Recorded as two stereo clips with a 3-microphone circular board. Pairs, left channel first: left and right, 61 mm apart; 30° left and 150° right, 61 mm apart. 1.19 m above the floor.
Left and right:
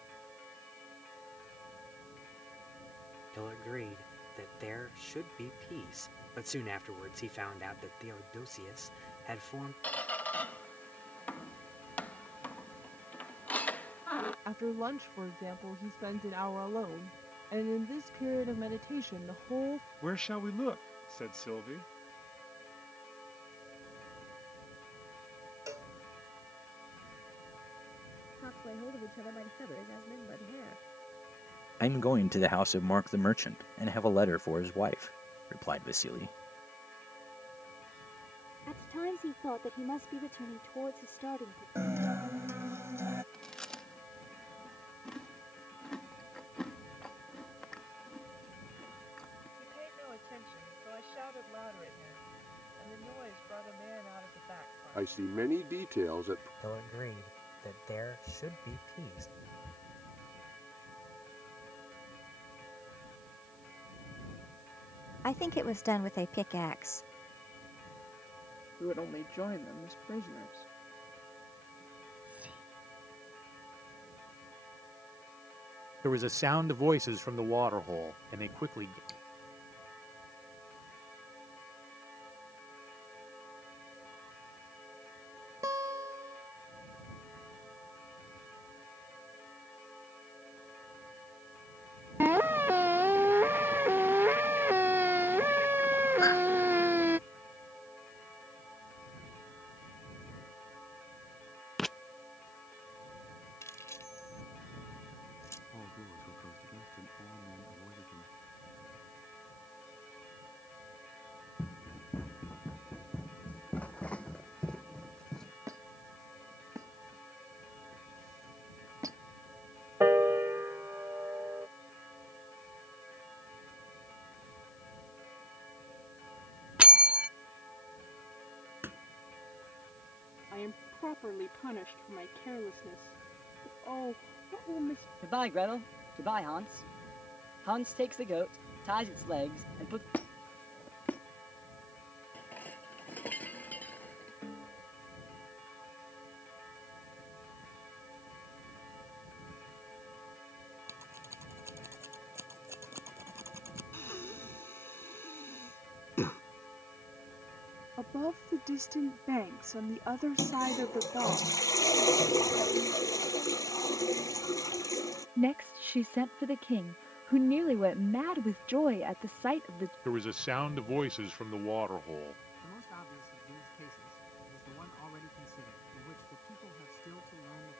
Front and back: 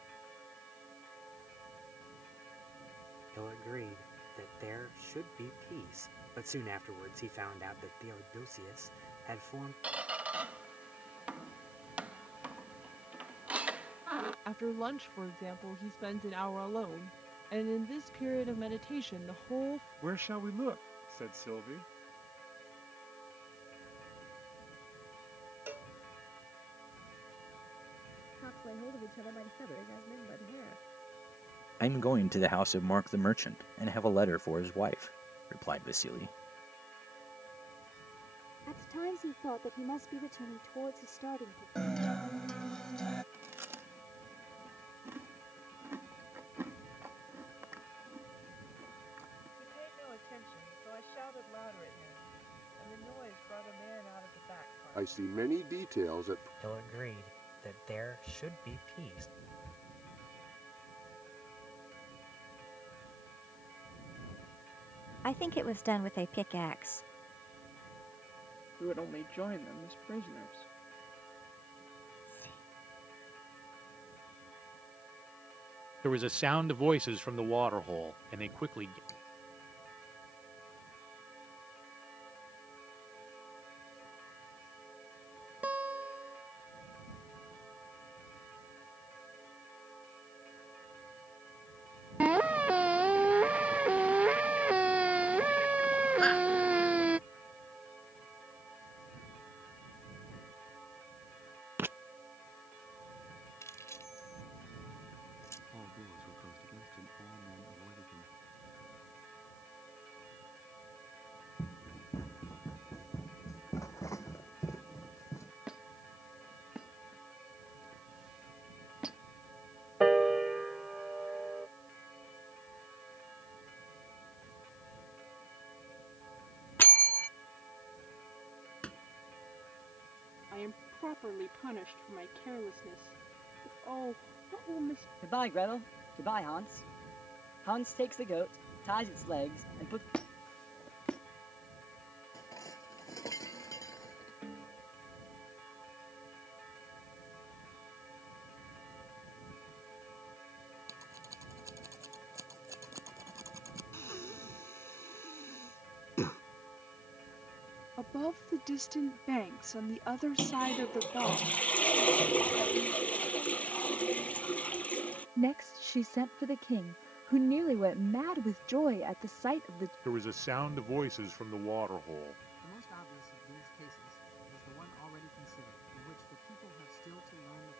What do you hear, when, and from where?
3.3 s a man speaking: 175° left
9.8 s a squeak: 150° left
14.4 s a woman speaking: 60° right
20.0 s a man speaking: 170° left
25.7 s a cowbell: 100° right
28.4 s a woman speaking: 55° left
31.8 s a man speaking: 60° left
38.7 s a woman speaking: 45° left
41.8 s a guitar: 50° right
43.3 s chewing: 170° left
49.6 s a woman speaking: 25° right
55.0 s a man speaking: 130° right
56.6 s a man speaking: 105° left
58.3 s footsteps: 155° left; by 59.9 s 110° left
65.2 s a woman speaking: 70° left
68.8 s a woman speaking: 85° left
72.3 s whispering: 25° right
76.0 s a man speaking: 80° right
79.1 s dripping: straight ahead
85.6 s a guitar: 90° right
92.2 s a squeak: 100° right
96.2 s a shout: 105° left
101.8 s writing: 175° left
103.6 s keys jangling: 60° left
105.7 s a man speaking: 140° left
111.6 s running footsteps: 45° left; by 115.5 s 10° left
115.7 s a squeak: 75° right
120.0 s a piano: 70° right
126.8 s a bell: 20° right
128.8 s a door slam: 40° right
130.5 s a woman speaking: 145° left
135.2 s a man speaking: 25° right
140.1 s a squeak: 80° left
142.3 s dishes clattering: 30° left
144.4 s a snare drum: 140° left
150.9 s scissors: 130° right
153.9 s breathing: 55° left
158.0 s a woman speaking: 55° right
160.4 s a toilet flushing: 95° left
165.4 s a woman speaking: 145° right
170.1 s a man speaking: 160° right
172.6 s a man speaking: 50° left